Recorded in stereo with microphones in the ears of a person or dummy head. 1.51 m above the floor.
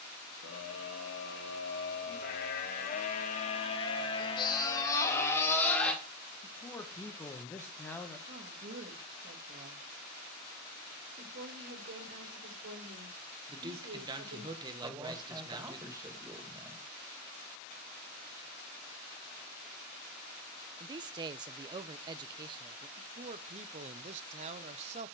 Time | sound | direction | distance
0.4 | a scream | 85° left | 2.5 m
6.4 | a man speaking | 10° left (ahead or behind) | 1.0 m
8.3 | a woman speaking | 50° right (ahead or behind) | 2 m
11.2 | a woman speaking | 65° right (ahead or behind) | 4 m
13.5 | a man speaking | 20° right (ahead or behind) | 1.6 m
14.8 | a man speaking | 20° right (ahead or behind) | 2.0 m
20.8 | a man speaking | 25° right (ahead or behind) | 0.5 m
23.0 | a man speaking | 35° right (ahead or behind) | 0.6 m